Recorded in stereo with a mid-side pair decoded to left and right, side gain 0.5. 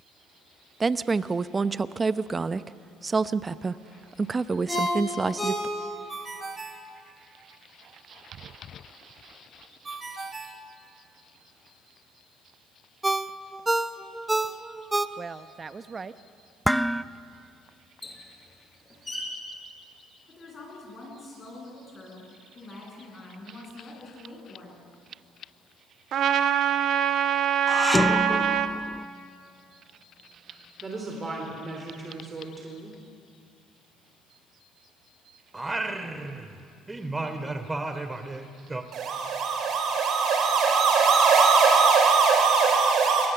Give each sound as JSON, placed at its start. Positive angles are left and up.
{"t": 0.8, "sound": "a woman speaking", "azimuth_deg": -25, "distance_m": 0.7}
{"t": 4.7, "sound": "a ringtone", "azimuth_deg": 20, "distance_m": 8.5}
{"t": 6.1, "sound": "a ringtone", "azimuth_deg": -30, "distance_m": 1.9}
{"t": 13.0, "sound": "a ringtone", "azimuth_deg": -15, "distance_m": 0.8}
{"t": 15.2, "sound": "a woman speaking", "azimuth_deg": -30, "distance_m": 1.0}
{"t": 16.6, "sound": "dishes clattering", "azimuth_deg": 0, "distance_m": 0.6}
{"t": 18.0, "sound": "a squeak", "azimuth_deg": 20, "distance_m": 5.0}
{"t": 20.3, "sound": "a woman speaking", "azimuth_deg": 35, "distance_m": 10.0}
{"t": 26.1, "sound": "a trumpet", "azimuth_deg": -60, "distance_m": 1.4}
{"t": 27.7, "sound": "dishes clattering", "azimuth_deg": 10, "distance_m": 0.7}
{"t": 30.8, "sound": "a woman speaking", "azimuth_deg": -30, "distance_m": 3.5}
{"t": 35.5, "sound": "singing", "azimuth_deg": -15, "distance_m": 1.8}
{"t": 38.9, "sound": "a siren", "azimuth_deg": -60, "distance_m": 4.5}